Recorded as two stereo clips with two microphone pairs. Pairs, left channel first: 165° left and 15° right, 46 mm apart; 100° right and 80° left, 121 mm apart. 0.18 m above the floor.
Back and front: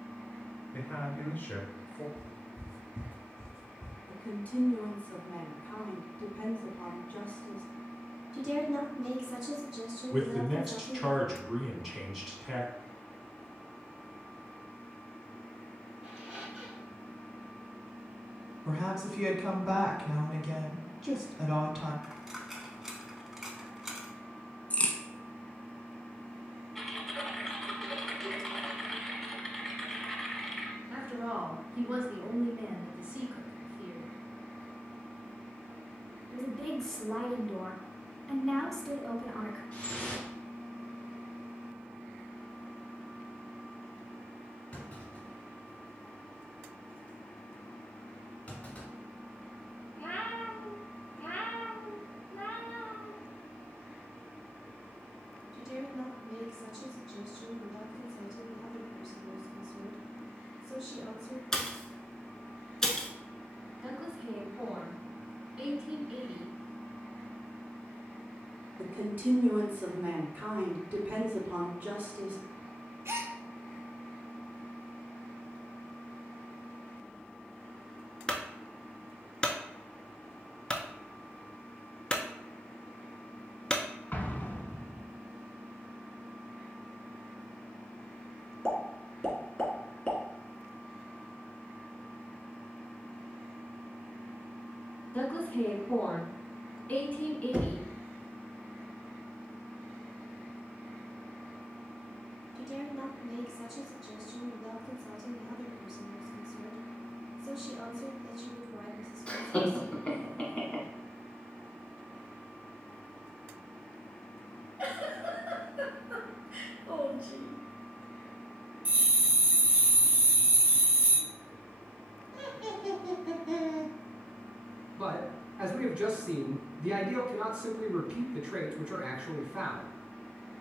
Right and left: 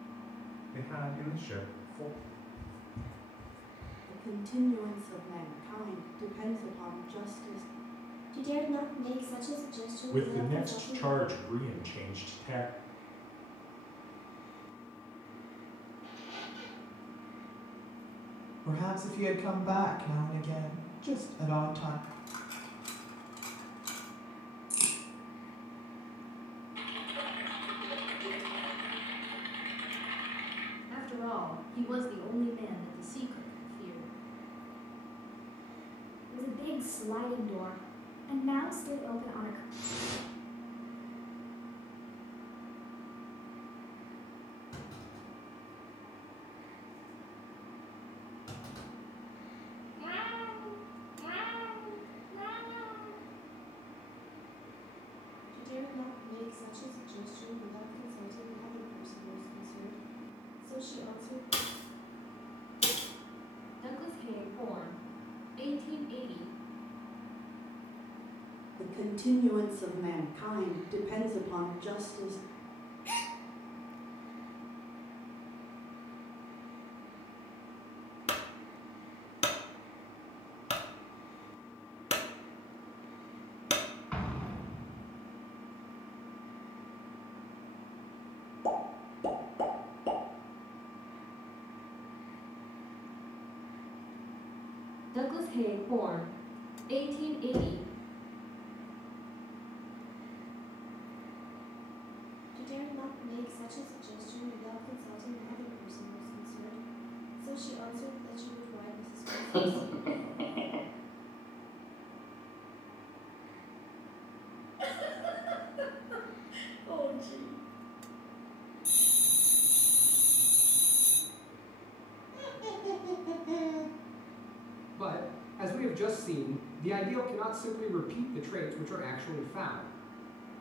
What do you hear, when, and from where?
0.7 s a man speaking: 155° right, 1.6 m
2.1 s footsteps: 120° right, 1.6 m; by 4.0 s 10° left, 1.3 m
4.1 s a woman speaking: 165° left, 1.3 m
8.3 s a woman speaking: 80° right, 2 m
10.1 s a man speaking: 85° right, 1.2 m
16.0 s a squeak: 85° right, 1.8 m
18.6 s a woman speaking: 90° right, 1.2 m
22.0 s a dropped coin: 90° right, 0.6 m
24.7 s a crack: 120° left, 0.7 m
26.8 s typing on a keyboard: 80° left, 0.8 m
30.9 s a woman speaking: 5° right, 1.3 m
36.3 s a woman speaking: 110° right, 1.0 m
39.7 s dripping: 135° right, 1.8 m
44.7 s a clunk: 145° right, 1.7 m
50.0 s a cat meowing: 135° right, 1.1 m
55.5 s a woman speaking: 85° right, 2 m
61.5 s a pop: 115° right, 0.6 m
63.8 s a woman speaking: 15° right, 1.1 m
68.8 s a woman speaking: 35° right, 1.6 m
73.0 s a gasp: 25° right, 0.6 m
78.3 s a clunk: 125° right, 0.5 m
84.1 s an explosion: straight behind, 0.6 m
88.7 s a pop: 125° right, 1.1 m
95.1 s a woman speaking: 160° left, 1.3 m
97.5 s knocking: 30° left, 1.0 m
102.5 s a woman speaking: 95° right, 2.0 m
109.3 s laughter: 150° right, 1.4 m
114.8 s a giggle: 65° right, 2 m
118.8 s a bell: 65° right, 0.6 m
122.3 s laughter: 75° right, 1.1 m
125.0 s a man speaking: 5° left, 1.3 m